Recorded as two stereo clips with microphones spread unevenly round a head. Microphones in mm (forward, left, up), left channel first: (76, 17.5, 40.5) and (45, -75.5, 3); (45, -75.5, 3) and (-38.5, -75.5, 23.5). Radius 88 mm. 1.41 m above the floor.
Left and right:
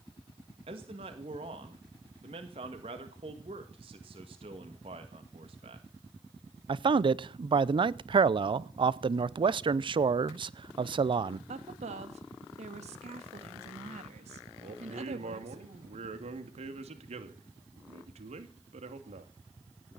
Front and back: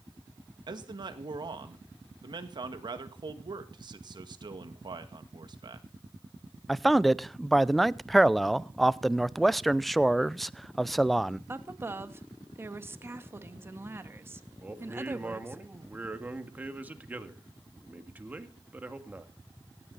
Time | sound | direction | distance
0.7 | a man speaking | 150° right | 2.0 m
6.7 | a man speaking | 85° right | 0.7 m
11.5 | a woman speaking | 120° right | 1.7 m
14.6 | a man speaking | 110° right | 2 m